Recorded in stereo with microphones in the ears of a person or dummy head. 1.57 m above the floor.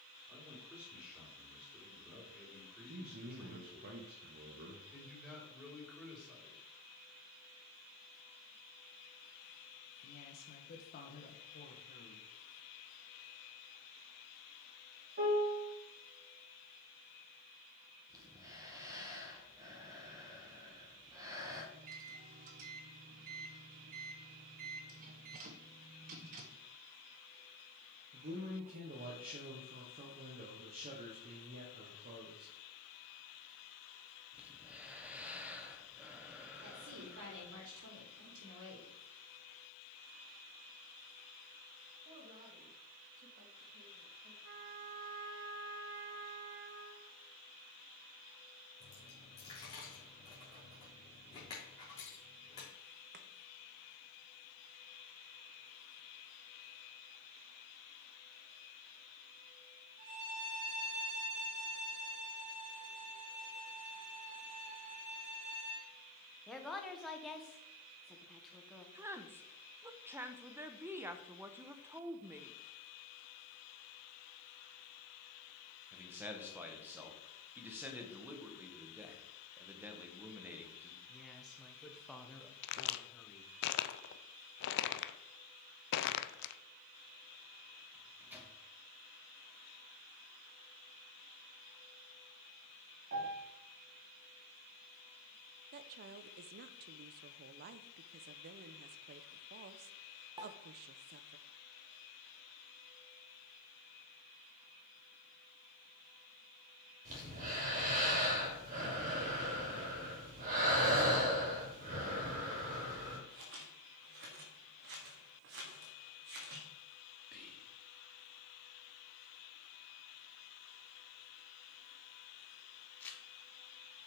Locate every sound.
0.3 s a man speaking: 5° right (ahead or behind), 4 m
2.9 s a man speaking: 50° right (ahead or behind), 1.2 m
4.9 s a man speaking: centre (ahead or behind), 4 m
10.0 s a woman speaking: 50° left (ahead or behind), 1.1 m
15.2 s a piano: 60° right (ahead or behind), 2.5 m
18.1 s breathing: 20° right (ahead or behind), 1.7 m
21.7 s a microwave: 40° right (ahead or behind), 0.7 m
28.1 s a man speaking: 35° right (ahead or behind), 1.2 m
34.3 s breathing: 5° right (ahead or behind), 1.0 m
36.6 s a woman speaking: 80° right, 3.5 m
42.0 s a woman speaking: 35° right (ahead or behind), 2 m
44.4 s a trumpet: 60° right (ahead or behind), 1.2 m
48.8 s a dropped coin: 25° left (ahead or behind), 3.5 m
53.1 s chopping: 50° right (ahead or behind), 0.7 m
60.0 s a violin: 30° right (ahead or behind), 0.9 m
66.5 s a woman speaking: 5° left (ahead or behind), 1.1 m
69.0 s a woman speaking: 15° right (ahead or behind), 0.8 m
75.9 s a man speaking: 5° right (ahead or behind), 1.4 m
81.1 s a woman speaking: 5° left (ahead or behind), 1.1 m
82.6 s a crack: 65° left (ahead or behind), 0.6 m
87.9 s a microwave: 10° right (ahead or behind), 1.5 m
93.1 s a piano: 45° right (ahead or behind), 1.7 m
95.7 s a woman speaking: 50° right (ahead or behind), 0.6 m
100.4 s a pop: 20° right (ahead or behind), 1.0 m
107.0 s breathing: 45° right (ahead or behind), 3 m
113.3 s scissors: 55° right (ahead or behind), 1.7 m
117.3 s whispering: centre (ahead or behind), 3.5 m
123.0 s crumpling: 10° left (ahead or behind), 1.6 m